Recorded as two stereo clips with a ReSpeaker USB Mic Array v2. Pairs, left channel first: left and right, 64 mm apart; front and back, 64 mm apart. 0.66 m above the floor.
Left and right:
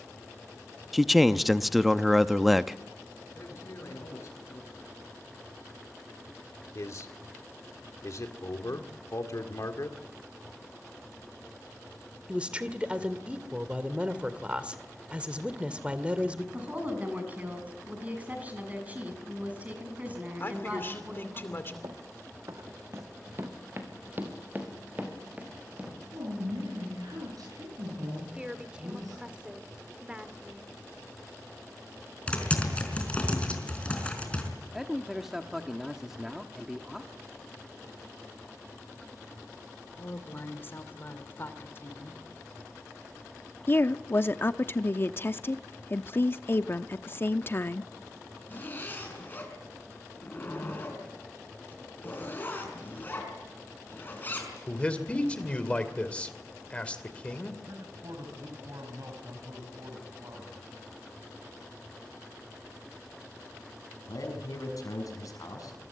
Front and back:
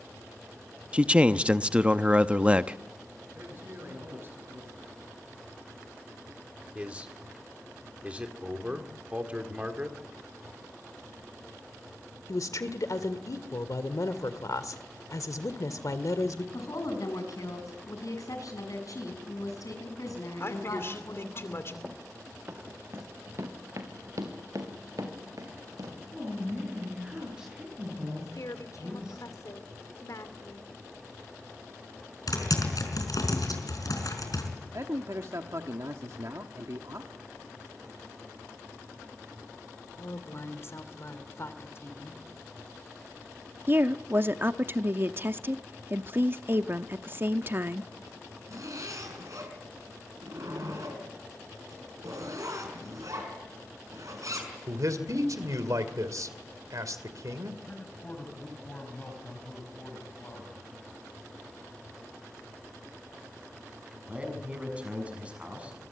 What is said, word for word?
She changed and stood on her other leg. Is, is it over? Faltered Margaret. He was treated as an equal by the men of her class, as is witnessed by letters we... But all of them were killed, with the exception of their chief, who was taken prisoner. I figure she'd think too much... Fear became oppressive, maddening. Hadn't better stop talking nonsense now and be off? Blind self-love, thought D'Artagnan. Here was an opportunity to test it and please Abram at the same time. Who has beaten you like this? Asked the king. When he returned to his house,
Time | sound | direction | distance
0.9 | a man speaking | 170° right | 0.6 m
3.3 | a man speaking | 135° left | 9 m
6.8 | a man speaking | 115° left | 2 m
12.3 | a woman speaking | 20° right | 2.0 m
16.5 | a woman speaking | 25° right | 6 m
20.4 | a man speaking | 40° left | 2.5 m
21.8 | running footsteps | 100° right | 2 m
26.1 | a woman speaking | 105° right | 9.5 m
28.2 | a woman speaking | 15° right | 2 m
32.3 | typing on a keyboard | 20° left | 4.5 m
34.7 | a man speaking | 170° right | 1.2 m
40.0 | a woman speaking | 40° left | 2 m
43.7 | a woman speaking | 135° left | 0.8 m
48.5 | a zipper | 150° left | 5.5 m
54.7 | a man speaking | 160° left | 2.5 m
57.7 | a man speaking | 60° right | 5 m
64.1 | a man speaking | 110° left | 7 m